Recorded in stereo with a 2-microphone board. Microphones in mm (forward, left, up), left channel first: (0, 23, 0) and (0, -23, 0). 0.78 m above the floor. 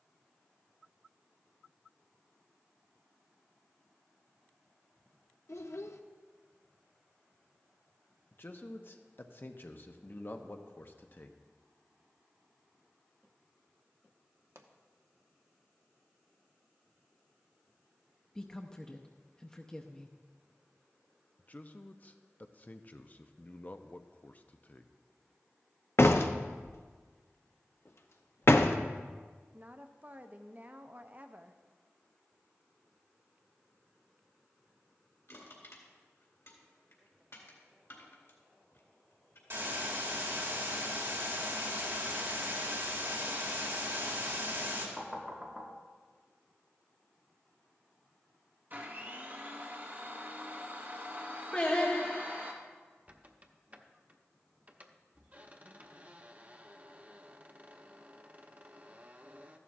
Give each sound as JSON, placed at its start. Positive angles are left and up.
{"t": 5.5, "sound": "a child speaking", "side_deg": 75, "distance_m": 0.8}
{"t": 8.3, "sound": "a man speaking", "side_deg": 45, "distance_m": 0.8}
{"t": 14.6, "sound": "a pop", "side_deg": -70, "distance_m": 0.7}
{"t": 18.4, "sound": "a woman speaking", "side_deg": 15, "distance_m": 0.7}
{"t": 21.4, "sound": "a man speaking", "side_deg": 35, "distance_m": 0.6}
{"t": 26.0, "sound": "a door slam", "side_deg": 60, "distance_m": 0.6}
{"t": 29.5, "sound": "a woman speaking", "side_deg": -35, "distance_m": 0.6}
{"t": 35.3, "sound": "crushing", "side_deg": 65, "distance_m": 2.5}
{"t": 39.5, "sound": "a hiss", "side_deg": -60, "distance_m": 1.9}
{"t": 45.0, "sound": "knocking", "side_deg": -20, "distance_m": 1.2}
{"t": 48.7, "sound": "a blender", "side_deg": -40, "distance_m": 1.2}
{"t": 51.5, "sound": "singing", "side_deg": 25, "distance_m": 1.4}
{"t": 53.1, "sound": "a squeak", "side_deg": -30, "distance_m": 0.6}